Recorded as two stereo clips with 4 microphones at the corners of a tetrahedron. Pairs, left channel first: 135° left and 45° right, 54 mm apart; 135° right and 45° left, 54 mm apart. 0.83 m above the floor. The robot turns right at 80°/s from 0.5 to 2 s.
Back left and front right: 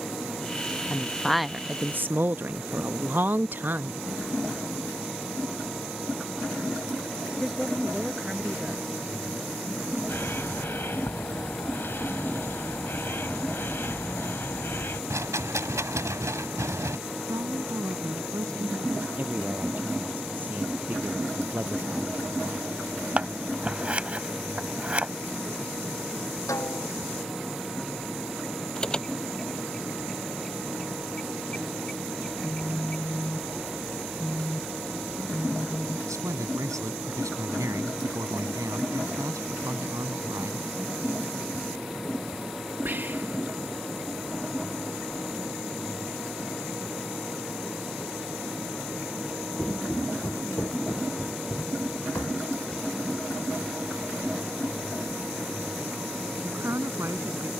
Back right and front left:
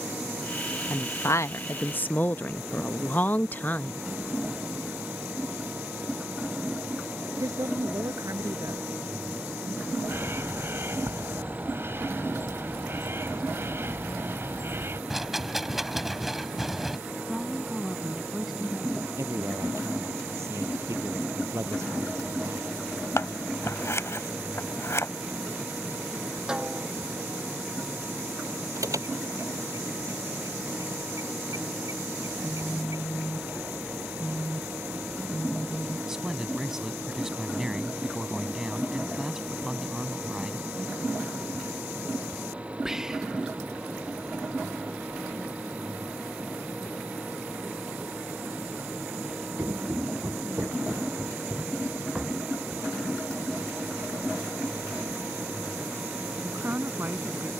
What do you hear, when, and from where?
0.9 s a woman speaking: 170° right; by 4.0 s 85° right
7.4 s a woman speaking: 50° left
10.1 s a bird: 90° left
15.1 s a rattle: 40° right
17.3 s a woman speaking: 45° right
19.2 s a man speaking: 15° left
23.2 s scissors: 110° right
26.5 s a snare drum: 120° left
28.8 s an alarm: 60° left
32.2 s a phone buzzing: straight behind
36.1 s a man speaking: 35° right
42.9 s whispering: 30° right
49.6 s footsteps: 65° left; by 52.9 s 120° left
56.4 s a woman speaking: 5° right